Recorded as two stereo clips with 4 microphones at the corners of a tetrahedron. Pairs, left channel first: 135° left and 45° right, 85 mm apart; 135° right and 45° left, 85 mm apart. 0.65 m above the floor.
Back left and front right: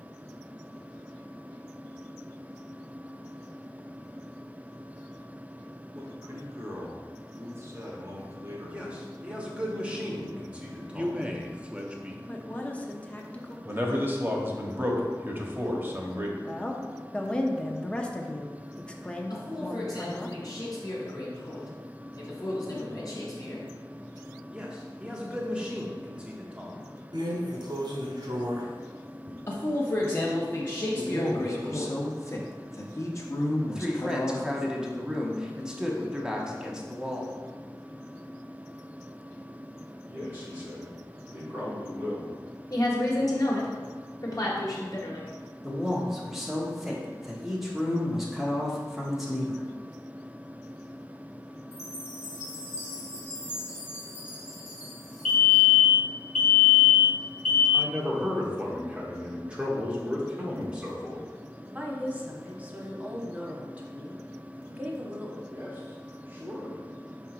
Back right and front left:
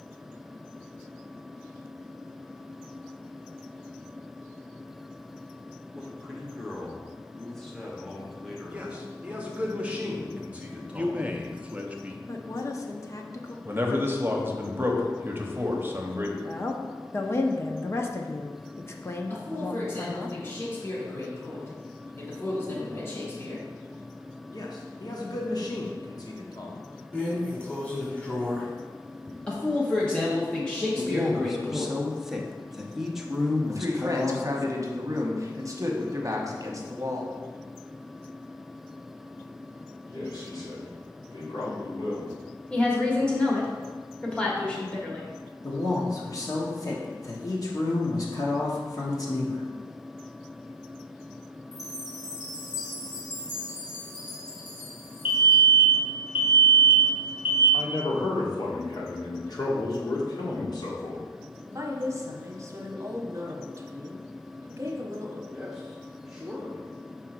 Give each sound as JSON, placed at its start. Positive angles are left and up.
{"t": 6.0, "sound": "a man speaking", "azimuth_deg": -55, "distance_m": 1.3}
{"t": 8.7, "sound": "a man speaking", "azimuth_deg": 0, "distance_m": 1.0}
{"t": 10.9, "sound": "a man speaking", "azimuth_deg": 0, "distance_m": 0.6}
{"t": 12.3, "sound": "a woman speaking", "azimuth_deg": -160, "distance_m": 0.7}
{"t": 13.7, "sound": "a man speaking", "azimuth_deg": 0, "distance_m": 0.9}
{"t": 16.4, "sound": "a woman speaking", "azimuth_deg": -160, "distance_m": 0.7}
{"t": 19.3, "sound": "a man speaking", "azimuth_deg": 170, "distance_m": 2.5}
{"t": 24.5, "sound": "a man speaking", "azimuth_deg": -120, "distance_m": 0.8}
{"t": 27.1, "sound": "a drawer", "azimuth_deg": -60, "distance_m": 1.5}
{"t": 29.5, "sound": "a man speaking", "azimuth_deg": 155, "distance_m": 0.9}
{"t": 31.0, "sound": "a man speaking", "azimuth_deg": 130, "distance_m": 0.9}
{"t": 33.7, "sound": "a woman speaking", "azimuth_deg": 30, "distance_m": 1.0}
{"t": 40.1, "sound": "a man speaking", "azimuth_deg": -115, "distance_m": 2.5}
{"t": 42.7, "sound": "a woman speaking", "azimuth_deg": 150, "distance_m": 1.5}
{"t": 45.6, "sound": "a man speaking", "azimuth_deg": -130, "distance_m": 1.5}
{"t": 51.7, "sound": "a chime", "azimuth_deg": -175, "distance_m": 1.3}
{"t": 55.2, "sound": "a fire alarm", "azimuth_deg": 85, "distance_m": 1.5}
{"t": 57.7, "sound": "a man speaking", "azimuth_deg": -120, "distance_m": 1.5}
{"t": 61.6, "sound": "a woman speaking", "azimuth_deg": 15, "distance_m": 1.0}
{"t": 65.5, "sound": "a man speaking", "azimuth_deg": -30, "distance_m": 1.0}